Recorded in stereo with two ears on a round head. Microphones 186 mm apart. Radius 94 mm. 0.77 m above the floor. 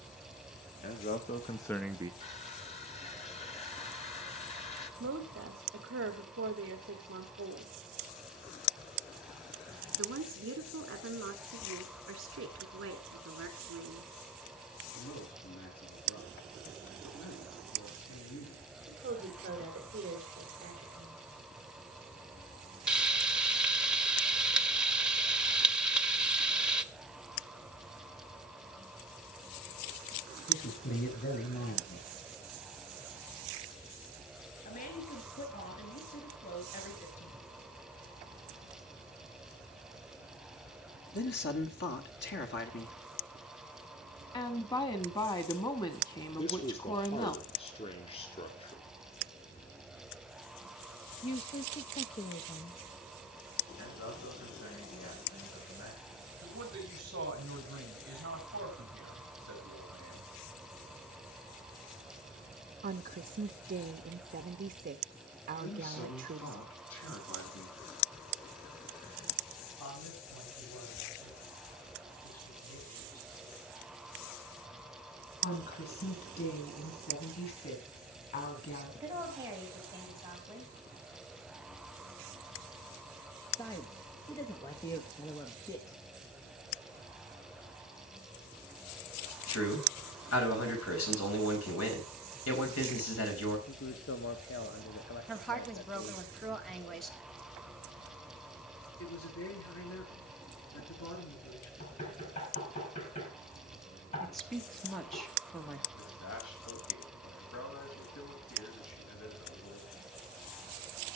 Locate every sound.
0.8 s a man speaking: 40° left (ahead or behind), 1.3 m; by 2.1 s 20° right (ahead or behind), 0.6 m
2.2 s crushing: 30° left (ahead or behind), 1.2 m
5.0 s a woman speaking: 55° right (ahead or behind), 1.5 m
10.0 s a woman speaking: 60° right (ahead or behind), 2.5 m
14.9 s a man speaking: 85° left, 7.5 m
18.9 s a woman speaking: 40° right (ahead or behind), 3 m
22.9 s frying: 5° right (ahead or behind), 0.7 m
30.5 s a man speaking: 50° left (ahead or behind), 6 m
34.6 s a woman speaking: 45° left (ahead or behind), 4.5 m
41.1 s a man speaking: 55° left (ahead or behind), 1.6 m
44.3 s a woman speaking: 20° left (ahead or behind), 1.6 m
46.4 s a man speaking: 30° left (ahead or behind), 2 m
51.2 s a woman speaking: 25° left (ahead or behind), 0.6 m
53.8 s a man speaking: 55° left (ahead or behind), 4.5 m
56.4 s a man speaking: 50° right (ahead or behind), 5 m
62.8 s a woman speaking: 40° right (ahead or behind), 0.7 m
65.6 s a man speaking: 85° left, 6.5 m
69.8 s a man speaking: 85° left, 10 m
75.4 s a woman speaking: 55° left (ahead or behind), 5.5 m
79.0 s a woman speaking: 15° right (ahead or behind), 4.5 m
83.6 s a man speaking: 15° left (ahead or behind), 1.2 m
89.5 s a man speaking: 70° left (ahead or behind), 4.5 m
93.7 s a man speaking: 60° left (ahead or behind), 1.0 m
95.3 s a woman speaking: centre (ahead or behind), 1.9 m
99.0 s a man speaking: 85° left, 9.5 m
101.8 s knocking: 30° left (ahead or behind), 7 m
104.2 s a woman speaking: centre (ahead or behind), 1.7 m
105.9 s a man speaking: 75° left (ahead or behind), 4.5 m